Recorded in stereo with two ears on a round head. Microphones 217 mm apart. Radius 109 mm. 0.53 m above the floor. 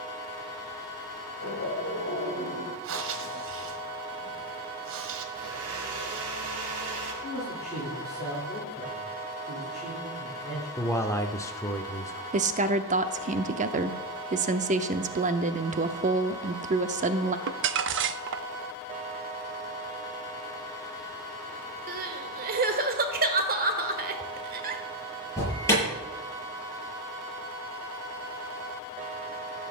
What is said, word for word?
While I destroyed his... His scattered thoughts came together. His sensations blended into a whole and through a sudden laugh.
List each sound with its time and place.
1.4 s laughter: 55° left (ahead or behind), 3.5 m; by 2.7 s 15° left (ahead or behind), 1.8 m
2.8 s breathing: 60° right (ahead or behind), 1.5 m
5.3 s a blender: 75° right (ahead or behind), 4.5 m
7.2 s a man speaking: 5° right (ahead or behind), 8.5 m
10.8 s a man speaking: 15° left (ahead or behind), 1.1 m
12.3 s a woman speaking: 35° right (ahead or behind), 0.9 m
17.5 s crumpling: 55° right (ahead or behind), 0.5 m
21.9 s crying: 40° right (ahead or behind), 1.4 m
25.4 s an alarm: 15° left (ahead or behind), 8.5 m